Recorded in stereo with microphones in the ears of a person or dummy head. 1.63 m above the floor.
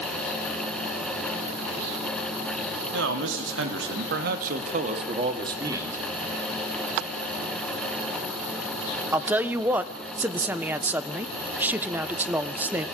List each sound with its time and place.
2.9 s a man speaking: 80° right, 3 m; by 6.0 s 15° right (ahead or behind), 3.5 m
9.1 s a woman speaking: 10° right (ahead or behind), 1.2 m